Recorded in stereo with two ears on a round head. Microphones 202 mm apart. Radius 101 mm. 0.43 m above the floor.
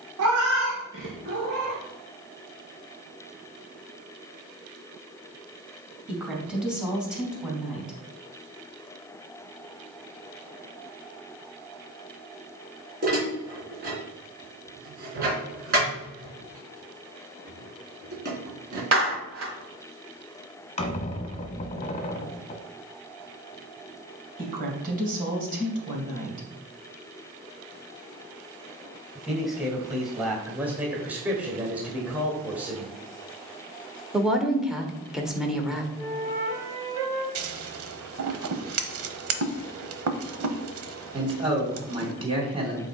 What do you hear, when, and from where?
0.2 s a cat meowing: 80° right, 2 m; by 1.8 s 40° right (ahead or behind), 3.5 m
6.1 s a woman speaking: 5° right (ahead or behind), 3 m
13.0 s dishes clattering: 45° right (ahead or behind), 3.5 m
18.9 s a clap: 60° right (ahead or behind), 1.7 m
20.8 s a squeak: 30° left (ahead or behind), 1.0 m
24.4 s a woman speaking: 40° right (ahead or behind), 2.5 m
29.1 s a man speaking: centre (ahead or behind), 2 m
30.5 s a man speaking: 5° right (ahead or behind), 1.4 m
34.1 s a woman speaking: centre (ahead or behind), 1.1 m
36.0 s a flute: 30° right (ahead or behind), 2.5 m
37.4 s scissors: 75° right (ahead or behind), 1.0 m
41.1 s a man speaking: 25° right (ahead or behind), 2.5 m